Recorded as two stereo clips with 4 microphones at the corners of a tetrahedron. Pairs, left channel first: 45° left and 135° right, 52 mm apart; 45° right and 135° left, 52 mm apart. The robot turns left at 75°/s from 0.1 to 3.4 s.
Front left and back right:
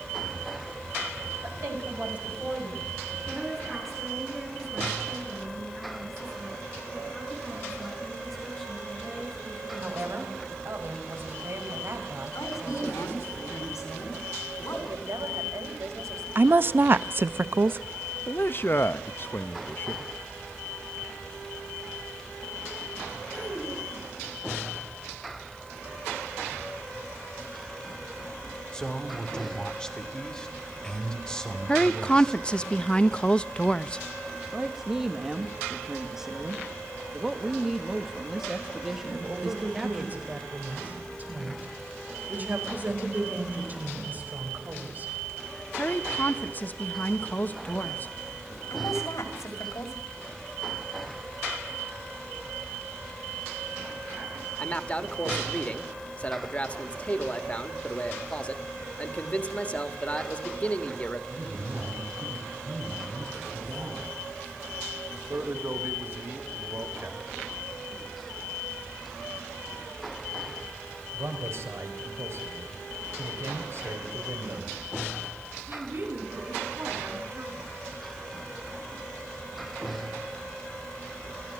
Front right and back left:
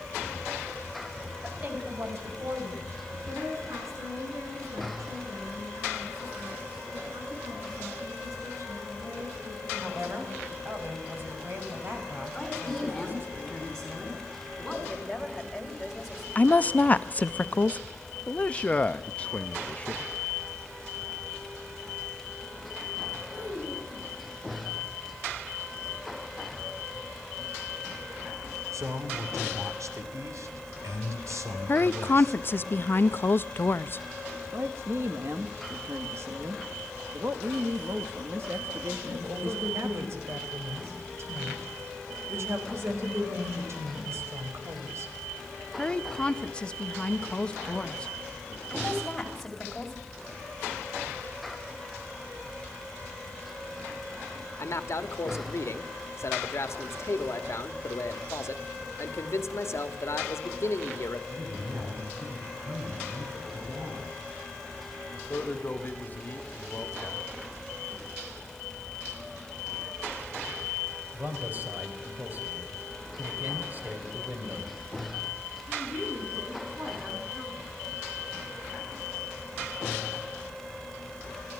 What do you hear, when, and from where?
1.4 s a woman speaking: 145° right, 6 m; by 2.8 s 110° left, 6 m
3.3 s a woman speaking: 140° left, 10 m; by 10.4 s 130° left, 10 m
9.8 s a woman speaking: 175° right, 4.5 m
12.3 s a woman speaking: 45° left, 9 m
14.9 s a woman speaking: 135° right, 4 m
16.4 s a woman speaking: 100° right, 0.6 m
18.3 s a man speaking: 15° left, 0.7 m
23.3 s a child speaking: 145° left, 6 m
28.7 s a man speaking: 120° left, 3 m
31.7 s a woman speaking: 20° right, 0.5 m
34.4 s a woman speaking: 145° left, 1.4 m
39.0 s a woman speaking: 170° left, 5 m
45.8 s a woman speaking: 15° left, 1.1 m
48.7 s a woman speaking: 40° left, 5.5 m
54.6 s a man speaking: 20° right, 1.6 m
61.3 s a man speaking: straight behind, 8.5 m
65.1 s a man speaking: 95° right, 2 m
71.1 s a man speaking: 165° right, 4 m
75.7 s a woman speaking: 175° right, 7.5 m